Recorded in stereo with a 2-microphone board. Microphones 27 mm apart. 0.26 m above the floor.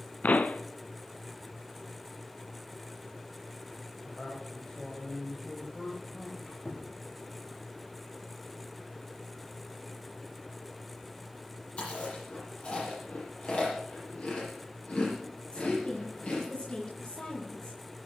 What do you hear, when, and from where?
0.2 s a pop: 70° left (ahead or behind), 1.0 m
4.0 s a man speaking: 20° left (ahead or behind), 6.5 m
6.4 s a squeak: 50° left (ahead or behind), 4 m
11.8 s chewing: 45° left (ahead or behind), 10 m
15.5 s a woman speaking: 35° left (ahead or behind), 7.5 m